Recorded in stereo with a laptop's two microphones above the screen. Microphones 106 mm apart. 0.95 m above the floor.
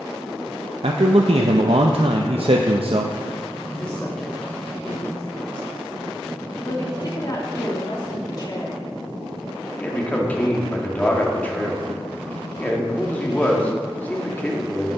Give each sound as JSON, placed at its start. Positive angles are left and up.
{"t": 0.8, "sound": "a man speaking", "side_deg": -65, "distance_m": 0.6}
{"t": 3.7, "sound": "a man speaking", "side_deg": 10, "distance_m": 3.5}
{"t": 6.6, "sound": "a woman speaking", "side_deg": 40, "distance_m": 2.0}
{"t": 9.8, "sound": "a man speaking", "side_deg": 15, "distance_m": 2.0}